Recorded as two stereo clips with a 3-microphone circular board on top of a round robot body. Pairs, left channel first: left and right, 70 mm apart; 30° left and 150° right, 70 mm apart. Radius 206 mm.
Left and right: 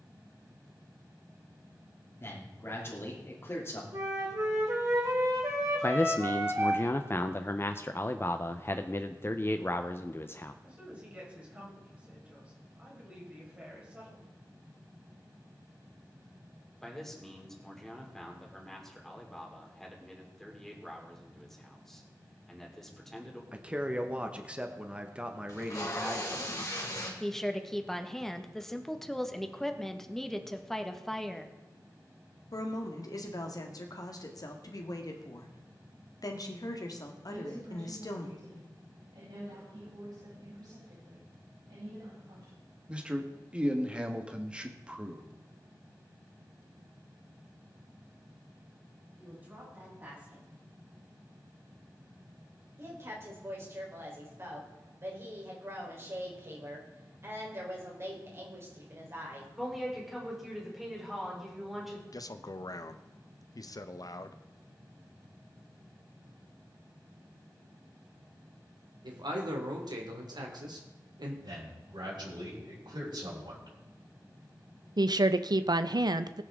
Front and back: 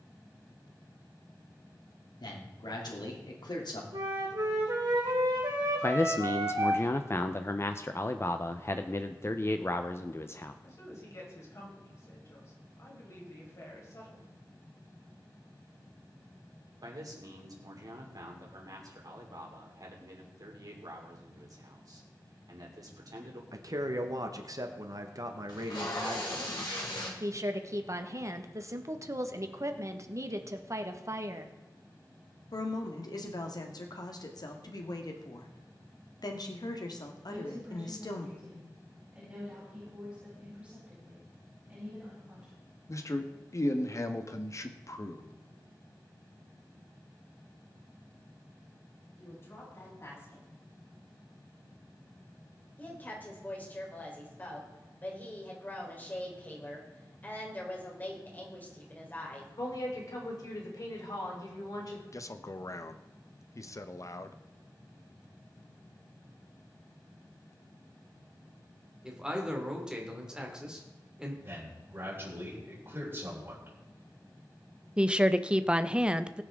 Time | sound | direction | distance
2.2 | a man speaking | 35° left | 3 m
3.9 | a flute | 130° right | 3.5 m
5.8 | a man speaking | 55° left | 1.0 m
10.6 | a woman speaking | 15° right | 5 m
16.8 | a man speaking | 175° left | 3 m
23.5 | a man speaking | 160° right | 1.5 m
25.5 | tape being pulled | 50° left | 3.5 m
27.2 | a woman speaking | 175° left | 1.6 m
32.5 | a woman speaking | 55° left | 2.0 m
37.3 | a woman speaking | 75° right | 8.5 m
42.9 | a man speaking | 15° right | 1.5 m
49.2 | a woman speaking | 25° right | 8.5 m
52.8 | a woman speaking | 35° right | 4 m
59.6 | a woman speaking | straight ahead | 4 m
62.1 | a man speaking | 70° left | 1.1 m
69.0 | a man speaking | 70° right | 2.5 m
71.4 | a man speaking | 90° right | 6.5 m
75.0 | a woman speaking | 75° right | 0.7 m